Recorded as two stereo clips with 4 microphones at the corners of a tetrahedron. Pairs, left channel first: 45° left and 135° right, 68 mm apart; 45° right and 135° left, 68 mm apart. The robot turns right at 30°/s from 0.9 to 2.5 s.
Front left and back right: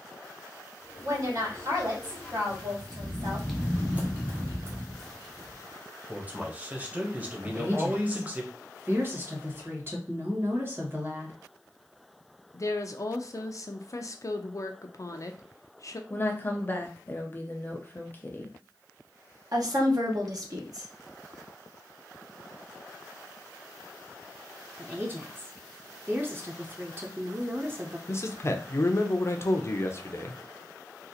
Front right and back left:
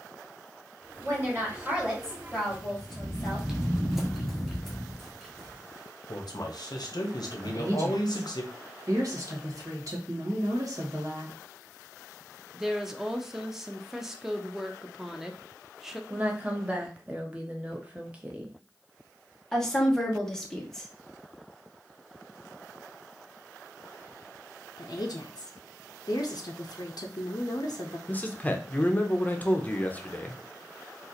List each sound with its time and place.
1.0 s a woman speaking: 175° right, 2.5 m; by 3.5 s 130° right, 2.5 m
2.5 s footsteps: 70° left, 1.1 m; by 5.6 s 125° right, 1.7 m
6.1 s a man speaking: 65° right, 0.8 m
7.4 s a woman speaking: 170° left, 1.4 m
12.5 s a woman speaking: 55° left, 0.5 m
16.1 s a woman speaking: 85° left, 0.6 m
19.5 s a woman speaking: 125° right, 1.0 m
24.8 s a woman speaking: 75° right, 0.6 m
28.1 s a man speaking: 10° left, 0.5 m